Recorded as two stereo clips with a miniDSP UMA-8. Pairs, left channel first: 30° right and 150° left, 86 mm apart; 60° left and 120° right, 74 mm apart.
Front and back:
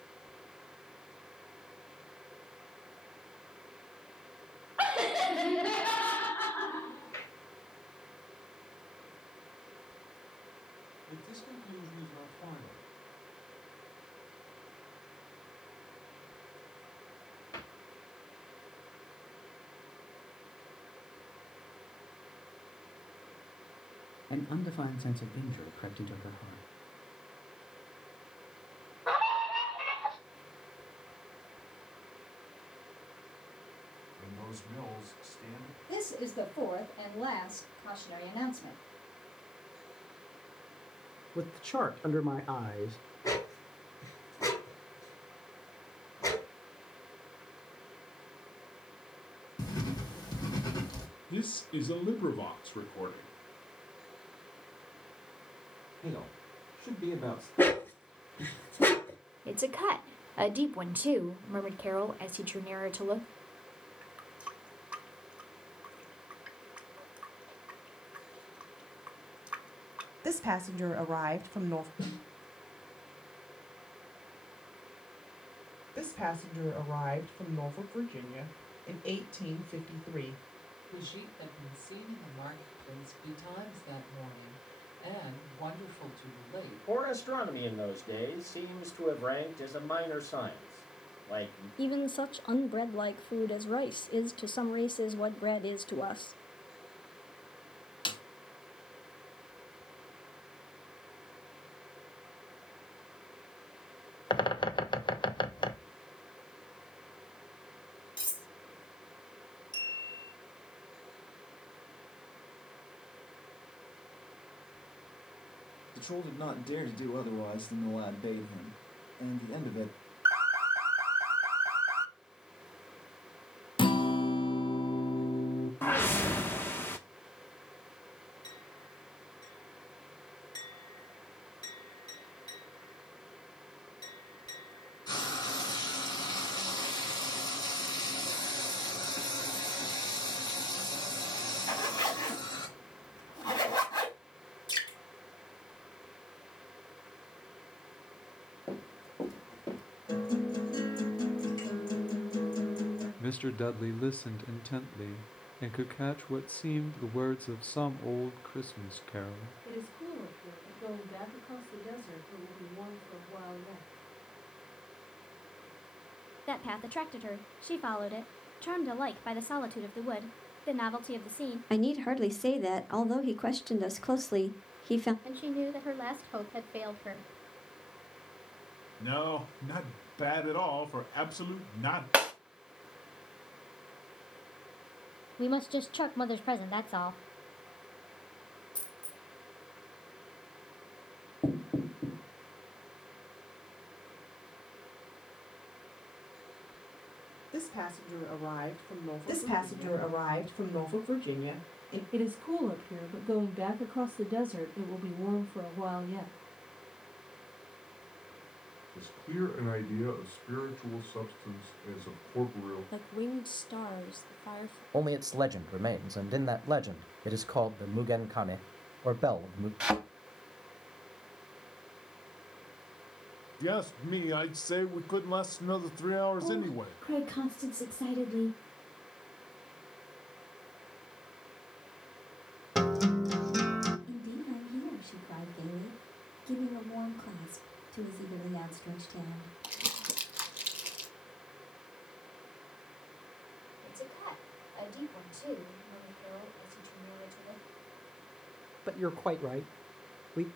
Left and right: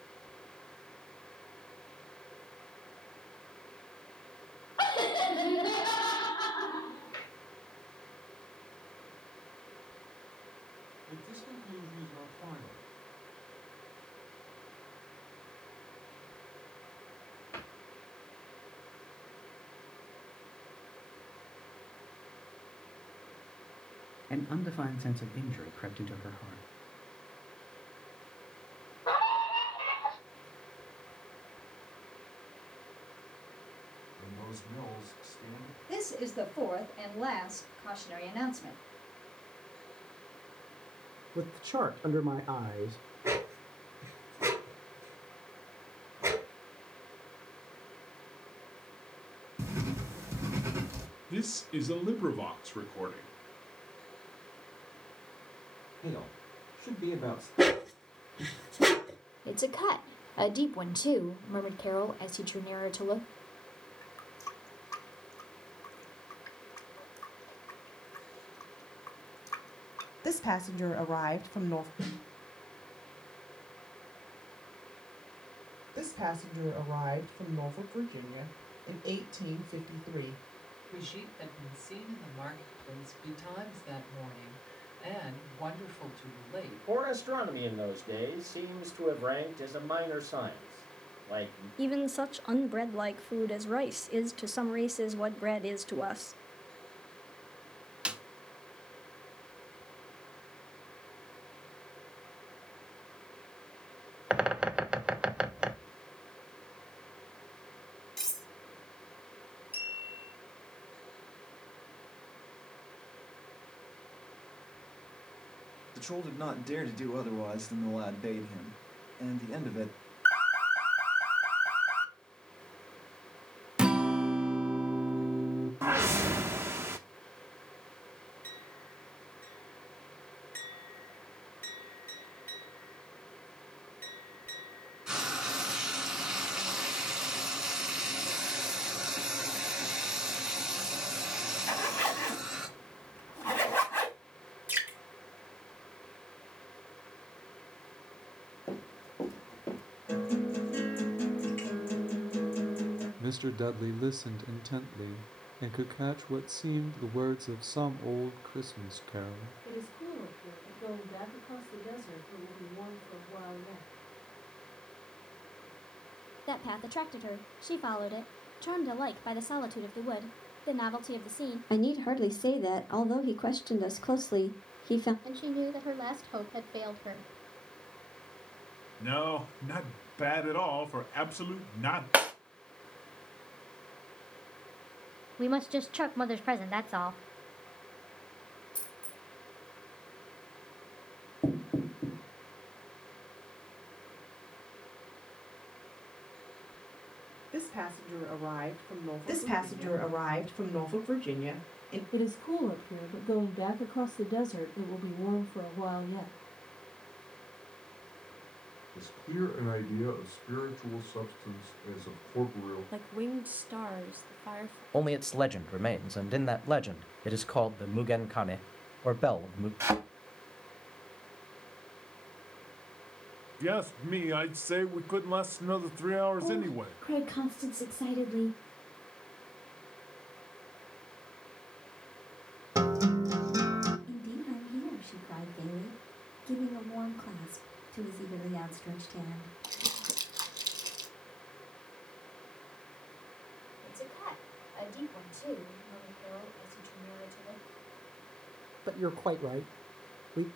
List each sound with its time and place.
4.8 s laughter: 80° left, 0.7 m; by 7.3 s 25° left, 1.7 m
11.1 s a man speaking: 50° right, 4.5 m
17.5 s a cupboard door: 10° left, 3 m
24.3 s a man speaking: 10° right, 0.8 m
29.1 s a scream: 60° left, 0.9 m
34.2 s a man speaking: 65° left, 3 m
35.9 s a woman speaking: 20° right, 3.5 m
41.4 s a man speaking: 110° right, 0.9 m
43.2 s a dog barking: 70° right, 3 m
49.6 s writing: 70° right, 1.8 m
51.3 s a man speaking: 25° right, 1.0 m
56.0 s a man speaking: 30° left, 3 m
57.6 s a dog barking: 30° right, 0.9 m
59.5 s a woman speaking: 80° left, 0.8 m
64.0 s a running tap: 80° left, 1.0 m
70.2 s a woman speaking: 95° left, 0.9 m
72.0 s a snare drum: 20° right, 4 m
76.0 s a woman speaking: 105° right, 2 m
80.9 s a woman speaking: 20° right, 4 m
86.9 s a man speaking: 85° right, 1.9 m
91.8 s a woman speaking: 30° right, 0.5 m
98.0 s a snare drum: 45° right, 0.5 m
104.3 s a bird: 45° right, 0.7 m
108.2 s cutlery clinking: 25° right, 1.8 m
109.7 s a clink: 60° right, 1.6 m
116.0 s a man speaking: 20° right, 1.2 m
120.2 s an alarm: 110° left, 0.8 m
123.8 s a guitar: 40° right, 0.6 m
125.8 s a whoosh: 85° right, 0.8 m
128.4 s a clink: straight ahead, 4 m
135.1 s frying: 40° right, 2.5 m
141.7 s a zipper: straight ahead, 5 m
144.7 s dripping: 55° right, 3.5 m
148.7 s running footsteps: 25° left, 3.5 m; by 149.8 s 20° left, 4.5 m
150.1 s a guitar: straight ahead, 4.5 m
153.2 s a man speaking: 105° right, 0.7 m
159.7 s a woman speaking: 35° left, 2 m
166.5 s a woman speaking: 45° left, 0.7 m
171.7 s a woman speaking: 60° left, 0.7 m
175.2 s a woman speaking: 140° right, 0.7 m
179.0 s a man speaking: 5° left, 1.0 m
182.1 s breaking glass: 155° right, 1.0 m
185.4 s a woman speaking: 45° right, 0.6 m
188.8 s a dropped coin: 15° left, 1.3 m
191.4 s knocking: 15° left, 1.7 m
197.5 s a woman speaking: 50° right, 2 m
199.3 s a woman speaking: 15° right, 2.5 m
202.1 s a woman speaking: 80° left, 2.5 m
208.9 s a man speaking: 40° left, 2.5 m
212.9 s a woman speaking: 55° right, 0.9 m
214.9 s a man speaking: 140° left, 0.5 m
219.8 s a thud: 135° right, 1.1 m
223.6 s a man speaking: 60° right, 0.7 m
226.4 s a woman speaking: 5° left, 2.5 m
232.8 s a guitar: 120° right, 1.1 m
234.1 s a woman speaking: 5° right, 3.5 m
239.6 s crumpling: 135° right, 1.1 m
243.8 s a woman speaking: straight ahead, 5 m
248.9 s a man speaking: 135° right, 0.5 m